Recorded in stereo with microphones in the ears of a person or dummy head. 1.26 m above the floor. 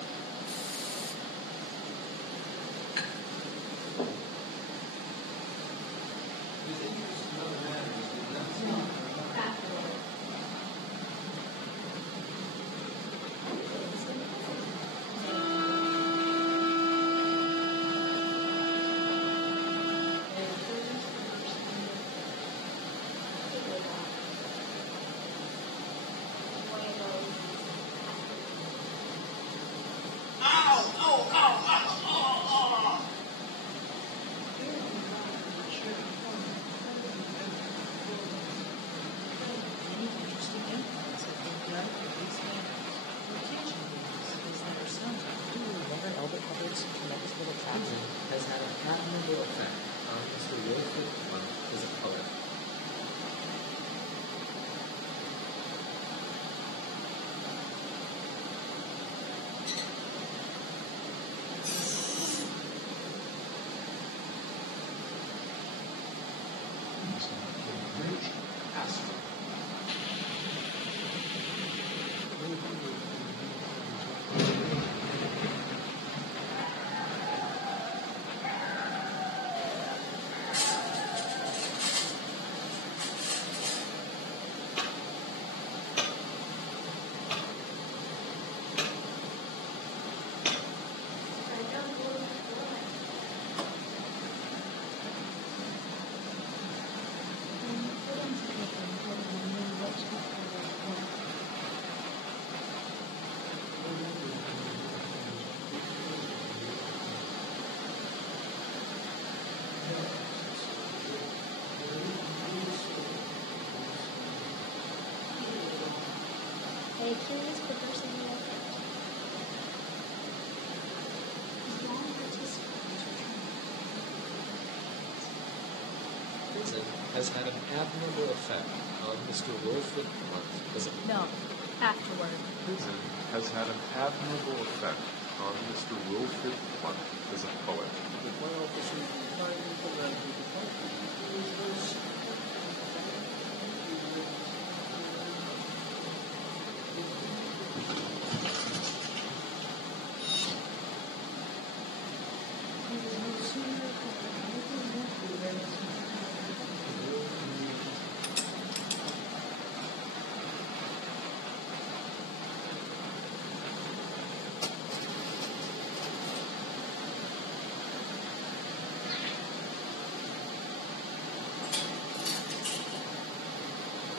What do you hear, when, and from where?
0.5 s a hiss: 5° left (ahead or behind), 0.6 m
3.0 s tapping: 25° left (ahead or behind), 1.8 m
6.6 s a man speaking: 70° left (ahead or behind), 5 m
8.6 s a woman speaking: 50° left (ahead or behind), 3.5 m
13.4 s a woman speaking: 30° right (ahead or behind), 4 m
15.2 s a violin: 25° right (ahead or behind), 1.7 m
20.3 s a woman speaking: centre (ahead or behind), 2.5 m
23.5 s a woman speaking: 5° left (ahead or behind), 5 m
30.4 s a shout: 30° left (ahead or behind), 1.0 m
34.6 s a woman speaking: 45° left (ahead or behind), 4 m
39.8 s a woman speaking: 70° left (ahead or behind), 2.0 m
45.5 s a man speaking: 25° left (ahead or behind), 0.5 m
47.7 s a man speaking: 60° left (ahead or behind), 0.9 m
59.7 s a clink: 35° left (ahead or behind), 0.8 m
61.6 s a zipper: 30° left (ahead or behind), 3.5 m
67.0 s a woman speaking: 20° left (ahead or behind), 3 m
69.9 s a hiss: 35° left (ahead or behind), 0.6 m
72.4 s a man speaking: 5° left (ahead or behind), 0.6 m
74.3 s a crack: 60° left (ahead or behind), 0.8 m
76.5 s a dog barking: 45° left (ahead or behind), 7 m
80.5 s cutlery clinking: 40° left (ahead or behind), 4 m
84.8 s a clunk: 5° right (ahead or behind), 4.5 m
91.4 s a woman speaking: 60° left (ahead or behind), 6.5 m
93.6 s a thud: 5° right (ahead or behind), 1.5 m
97.6 s a woman speaking: 20° left (ahead or behind), 1.4 m
103.7 s a man speaking: 35° left (ahead or behind), 2.5 m
109.8 s a man speaking: 70° left (ahead or behind), 7 m
115.4 s a woman speaking: 70° left (ahead or behind), 7 m
117.0 s a woman speaking: 25° left (ahead or behind), 0.5 m
121.7 s a woman speaking: 65° left (ahead or behind), 1.7 m
126.5 s a man speaking: 35° right (ahead or behind), 0.7 m
131.0 s a woman speaking: 70° left (ahead or behind), 0.5 m
132.7 s a man speaking: 15° right (ahead or behind), 0.7 m
138.1 s a man speaking: 35° right (ahead or behind), 0.5 m
141.2 s a woman speaking: 50° left (ahead or behind), 2.5 m
147.8 s crumpling: 30° right (ahead or behind), 1.6 m
150.2 s a thud: 35° left (ahead or behind), 1.4 m
152.9 s a woman speaking: 5° left (ahead or behind), 2.0 m
156.7 s a man speaking: 55° right (ahead or behind), 0.9 m
158.2 s a crack: 10° left (ahead or behind), 2.5 m
164.6 s keys jangling: 20° left (ahead or behind), 0.8 m
169.0 s laughter: 55° left (ahead or behind), 6.5 m
171.6 s a dropped coin: 70° left (ahead or behind), 4.5 m